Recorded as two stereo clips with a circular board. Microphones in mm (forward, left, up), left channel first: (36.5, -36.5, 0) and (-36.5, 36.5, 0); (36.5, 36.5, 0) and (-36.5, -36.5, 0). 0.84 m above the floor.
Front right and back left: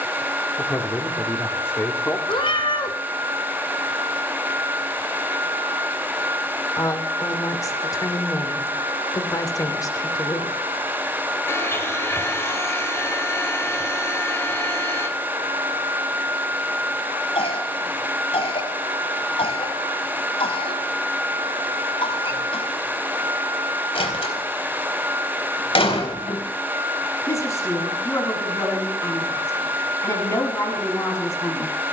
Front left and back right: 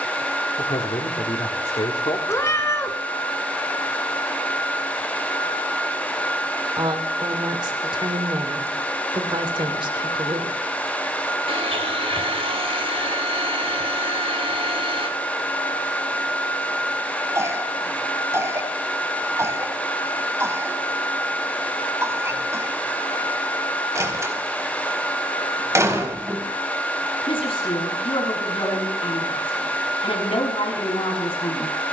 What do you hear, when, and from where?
0.6 s a man speaking: 20° left, 1.8 m
2.3 s a cat meowing: 15° right, 1.9 m
6.8 s a woman speaking: 100° right, 3 m
11.5 s a blender: 110° right, 2.5 m
17.4 s a cough: 70° right, 4.5 m
23.9 s a door slam: 75° right, 4 m
27.3 s a woman speaking: 15° left, 7 m